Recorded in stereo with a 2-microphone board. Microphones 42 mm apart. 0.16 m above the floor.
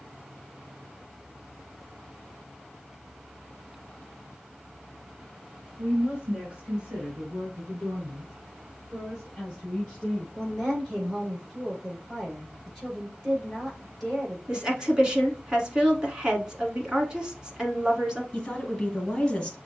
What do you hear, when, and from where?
5.8 s a woman speaking: 30° right (ahead or behind), 1.5 m; by 10.2 s centre (ahead or behind), 3 m
10.3 s a woman speaking: centre (ahead or behind), 3 m
14.5 s a woman speaking: 20° right (ahead or behind), 1.3 m
18.3 s a woman speaking: 15° left (ahead or behind), 1.9 m